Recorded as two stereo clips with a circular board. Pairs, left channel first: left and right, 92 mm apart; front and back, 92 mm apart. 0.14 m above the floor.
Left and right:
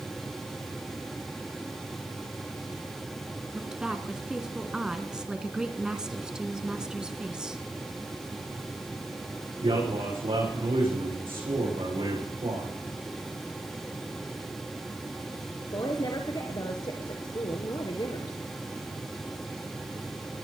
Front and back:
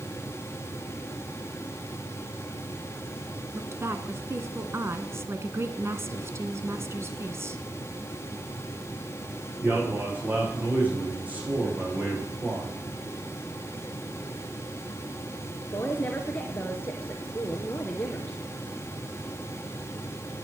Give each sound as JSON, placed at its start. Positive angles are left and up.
{"t": 3.5, "sound": "a woman speaking", "azimuth_deg": -165, "distance_m": 1.3}
{"t": 9.6, "sound": "a man speaking", "azimuth_deg": -110, "distance_m": 9.0}
{"t": 15.7, "sound": "a woman speaking", "azimuth_deg": 65, "distance_m": 1.7}